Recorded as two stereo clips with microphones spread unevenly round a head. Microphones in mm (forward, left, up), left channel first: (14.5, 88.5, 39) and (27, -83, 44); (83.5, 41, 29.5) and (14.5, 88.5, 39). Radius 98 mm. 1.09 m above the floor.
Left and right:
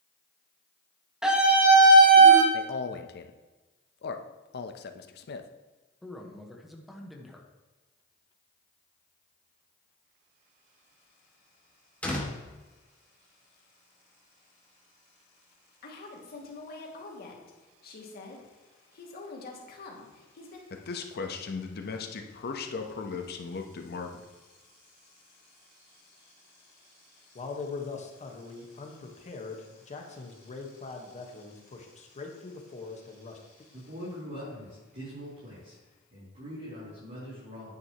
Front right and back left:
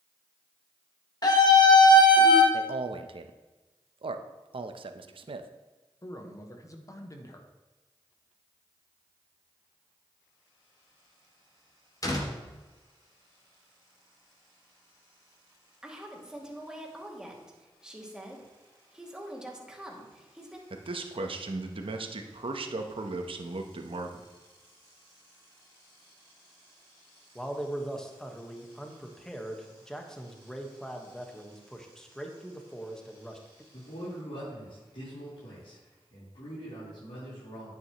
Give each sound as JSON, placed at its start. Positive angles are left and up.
{"t": 1.2, "sound": "a scream", "azimuth_deg": 0, "distance_m": 2.5}
{"t": 2.5, "sound": "a man speaking", "azimuth_deg": 130, "distance_m": 0.8}
{"t": 6.0, "sound": "a man speaking", "azimuth_deg": 5, "distance_m": 1.3}
{"t": 12.0, "sound": "a door slam", "azimuth_deg": 10, "distance_m": 2.5}
{"t": 15.8, "sound": "a woman speaking", "azimuth_deg": 60, "distance_m": 2.5}
{"t": 20.7, "sound": "a man speaking", "azimuth_deg": 130, "distance_m": 1.0}
{"t": 27.4, "sound": "a man speaking", "azimuth_deg": 45, "distance_m": 1.4}
{"t": 33.7, "sound": "a man speaking", "azimuth_deg": -45, "distance_m": 4.5}